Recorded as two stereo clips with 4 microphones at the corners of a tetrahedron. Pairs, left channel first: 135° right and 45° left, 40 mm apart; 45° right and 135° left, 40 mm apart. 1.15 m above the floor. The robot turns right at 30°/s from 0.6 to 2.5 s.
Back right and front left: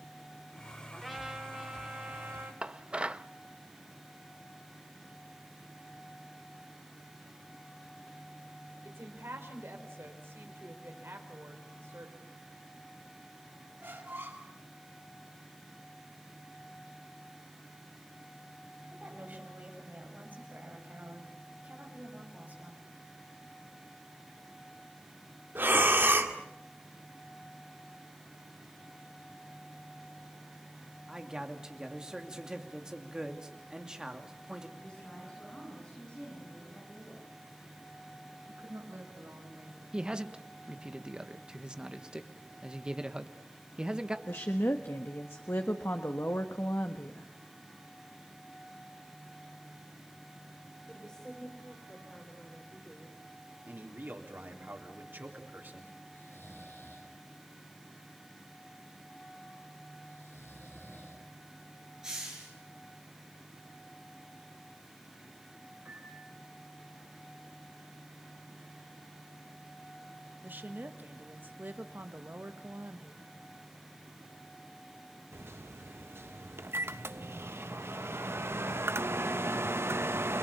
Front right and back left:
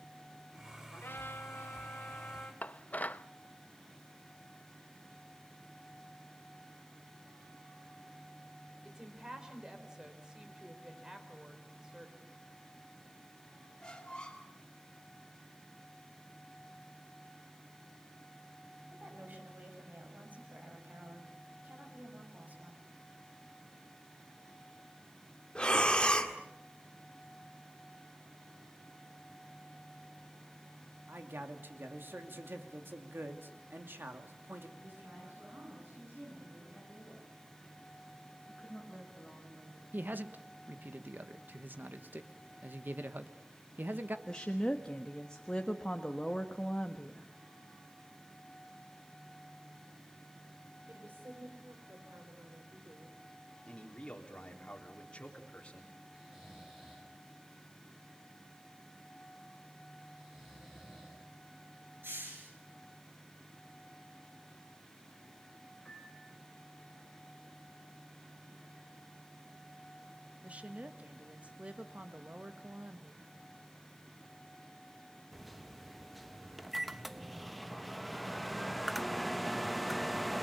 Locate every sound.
0.9 s a trumpet: 40° right, 3.5 m; by 2.5 s 10° left, 3.5 m
2.6 s dishes clattering: 10° right, 0.5 m
8.8 s a woman speaking: 60° left, 4 m
13.8 s a squeak: 20° left, 3.5 m
18.9 s a woman speaking: 95° left, 6.5 m
25.6 s breathing: 15° left, 1.9 m
31.1 s a man speaking: 120° left, 2.5 m
34.8 s a woman speaking: 160° left, 9.5 m
38.5 s a woman speaking: 50° left, 6.5 m
39.9 s a man speaking: 110° left, 1.5 m
44.3 s a woman speaking: 115° right, 1.3 m
50.9 s a woman speaking: 150° left, 4 m
53.7 s a man speaking: 15° left, 3.5 m
56.1 s snoring: 150° right, 8 m
62.0 s a hiss: 120° left, 9.5 m
65.8 s a piano: 30° left, 6 m
70.4 s a woman speaking: 80° left, 1.6 m
75.3 s a microwave: 45° left, 0.8 m